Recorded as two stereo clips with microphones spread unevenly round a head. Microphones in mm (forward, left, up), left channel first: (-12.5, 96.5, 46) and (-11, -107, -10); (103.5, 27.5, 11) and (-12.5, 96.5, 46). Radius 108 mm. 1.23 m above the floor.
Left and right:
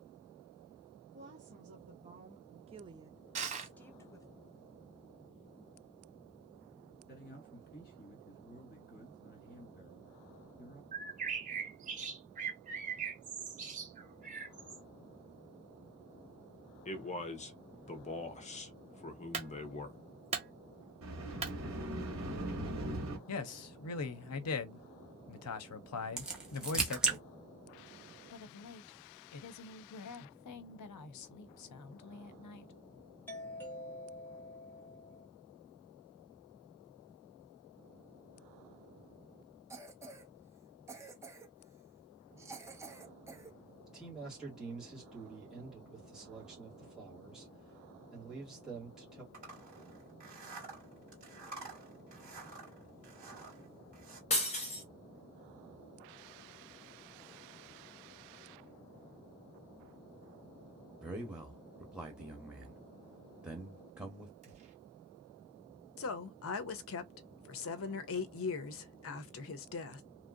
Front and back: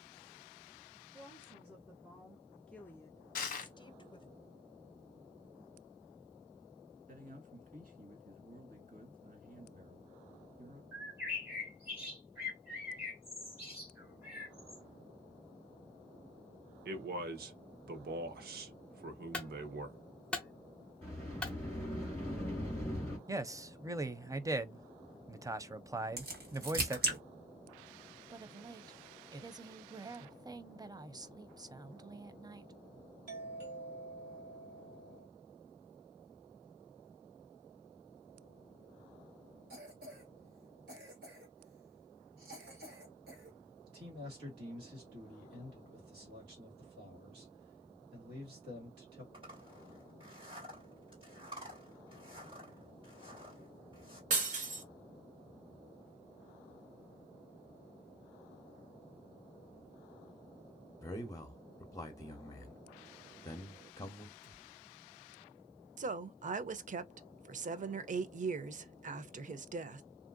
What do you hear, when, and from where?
1.1 s a woman speaking: 130° right, 1.1 m; by 4.3 s 10° left, 0.8 m
3.4 s crushing: 25° right, 0.8 m
7.1 s a man speaking: 135° left, 1.6 m
10.9 s a bird: 150° right, 1.3 m
16.9 s a man speaking: 150° left, 0.8 m
19.3 s a clunk: 145° right, 0.9 m
21.0 s a sliding door: 115° right, 1.9 m
23.3 s a man speaking: 75° left, 0.6 m
26.2 s a crack: straight behind, 1.0 m
28.3 s a woman speaking: 80° left, 0.6 m
33.3 s a doorbell: straight behind, 1.6 m
39.7 s a cough: 165° right, 0.9 m
43.9 s a man speaking: 175° right, 1.8 m
49.3 s a zipper: 145° right, 2.5 m
54.3 s breaking glass: 140° left, 1.1 m
61.0 s a man speaking: 30° right, 0.7 m
64.4 s a gunshot: 140° right, 1.3 m
66.0 s a woman speaking: 115° left, 0.6 m